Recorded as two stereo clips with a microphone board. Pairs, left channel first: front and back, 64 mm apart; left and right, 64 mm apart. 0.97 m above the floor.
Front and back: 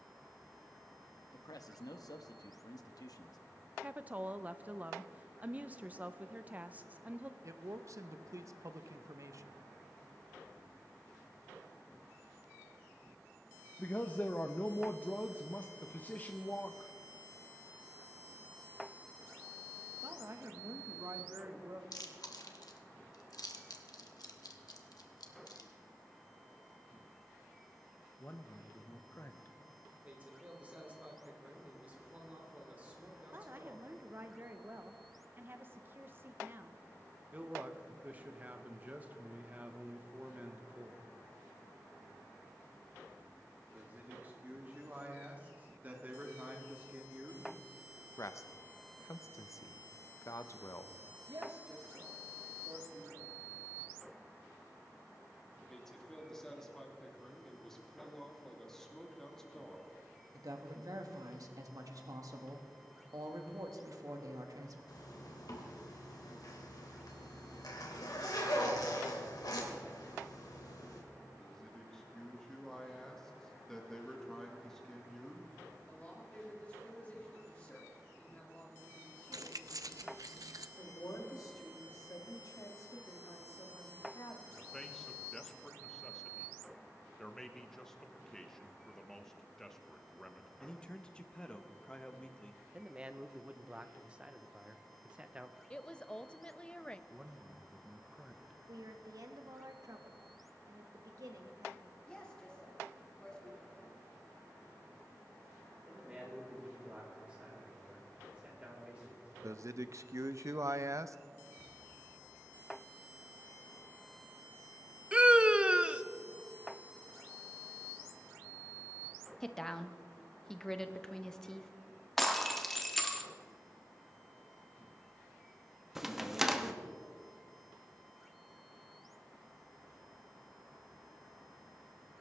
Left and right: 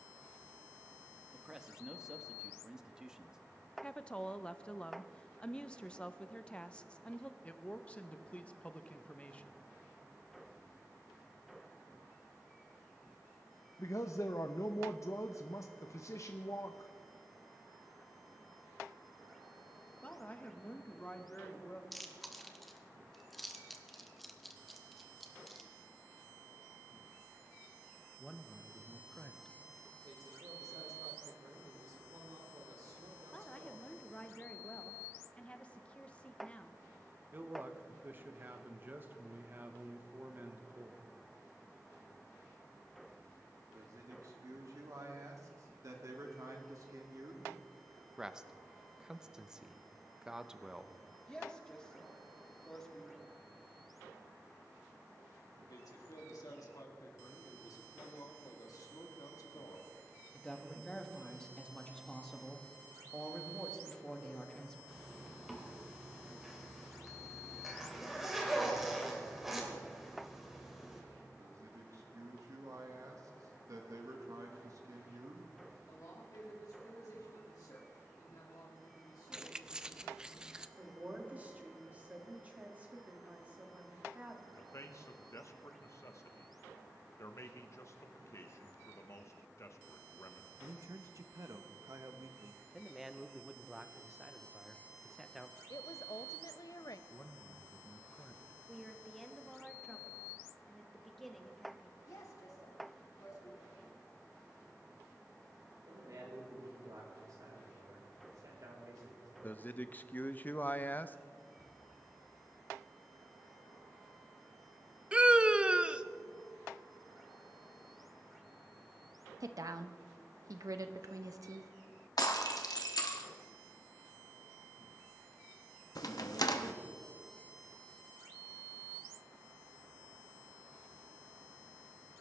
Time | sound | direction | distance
1.3 | a man speaking | 10° right | 0.9 m
3.8 | a woman speaking | 150° left | 0.5 m
7.4 | a man speaking | 160° left | 0.7 m
13.8 | a man speaking | 60° left | 0.5 m
20.0 | a woman speaking | 150° left | 1.2 m
21.9 | chewing | straight ahead | 1.3 m
28.2 | a man speaking | 5° left | 1.0 m
30.0 | a man speaking | 115° right | 2.5 m
33.3 | a woman speaking | 155° left | 0.9 m
37.3 | a man speaking | 130° right | 1.0 m
43.7 | a man speaking | 120° right | 2.5 m
48.2 | a man speaking | 15° right | 0.7 m
51.3 | a woman speaking | 165° left | 2 m
55.7 | a man speaking | 85° left | 2.5 m
60.3 | a woman speaking | 170° left | 1.5 m
64.9 | a zipper | 5° right | 2.5 m
71.4 | a man speaking | 80° right | 1.6 m
75.9 | a man speaking | 70° left | 2 m
79.3 | keys jangling | 165° right | 0.5 m
80.8 | a woman speaking | 25° right | 2 m
84.5 | a man speaking | 85° left | 1.1 m
90.6 | a man speaking | 70° right | 0.9 m
92.7 | a man speaking | 165° right | 0.7 m
95.7 | a woman speaking | 75° left | 0.6 m
97.1 | a man speaking | 100° left | 0.9 m
98.7 | a woman speaking | straight behind | 1.4 m
102.1 | a woman speaking | 75° left | 3 m
105.9 | a man speaking | 105° right | 4 m
109.4 | a man speaking | 150° left | 0.6 m
111.6 | a cupboard door | 85° right | 4.5 m
115.1 | a scream | 135° right | 0.6 m
119.4 | a woman speaking | 80° right | 0.8 m
122.2 | breaking glass | 90° left | 1.2 m
126.0 | a crack | 95° left | 0.9 m